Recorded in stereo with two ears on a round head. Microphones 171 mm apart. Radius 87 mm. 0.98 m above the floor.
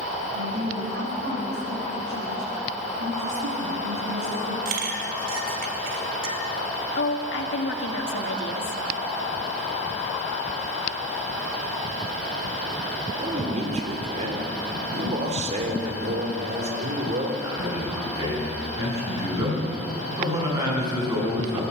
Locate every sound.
0.3 s a woman speaking: 85° right, 7.5 m; by 4.5 s 75° right (ahead or behind), 6 m
4.7 s a clink: 55° right (ahead or behind), 3.5 m
7.0 s a woman speaking: 60° left (ahead or behind), 2 m
13.2 s a man speaking: 40° right (ahead or behind), 3.5 m
17.4 s a man speaking: 20° right (ahead or behind), 8 m